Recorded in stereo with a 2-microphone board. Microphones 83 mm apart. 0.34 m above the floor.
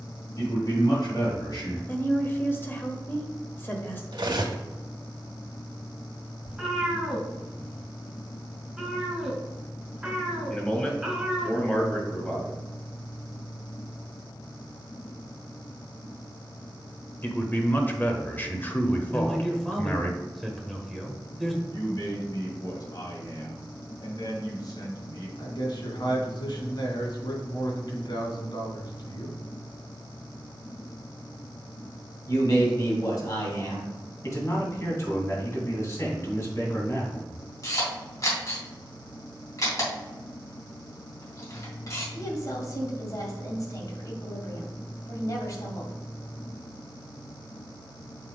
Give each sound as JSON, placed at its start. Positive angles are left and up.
{"t": 0.4, "sound": "a man speaking", "side_deg": 55, "distance_m": 2.5}
{"t": 1.9, "sound": "a woman speaking", "side_deg": 25, "distance_m": 1.1}
{"t": 4.1, "sound": "cutlery clinking", "side_deg": -65, "distance_m": 0.9}
{"t": 6.5, "sound": "a cat meowing", "side_deg": -10, "distance_m": 2.0}
{"t": 10.5, "sound": "a man speaking", "side_deg": 15, "distance_m": 2.0}
{"t": 17.2, "sound": "a man speaking", "side_deg": 25, "distance_m": 1.0}
{"t": 19.1, "sound": "a man speaking", "side_deg": 0, "distance_m": 1.4}
{"t": 21.7, "sound": "a man speaking", "side_deg": 60, "distance_m": 2.5}
{"t": 25.4, "sound": "a man speaking", "side_deg": 65, "distance_m": 2.5}
{"t": 32.3, "sound": "a man speaking", "side_deg": 50, "distance_m": 2.5}
{"t": 34.2, "sound": "a man speaking", "side_deg": 40, "distance_m": 2.5}
{"t": 37.6, "sound": "a camera shutter", "side_deg": 45, "distance_m": 3.0}
{"t": 42.1, "sound": "a woman speaking", "side_deg": 45, "distance_m": 1.9}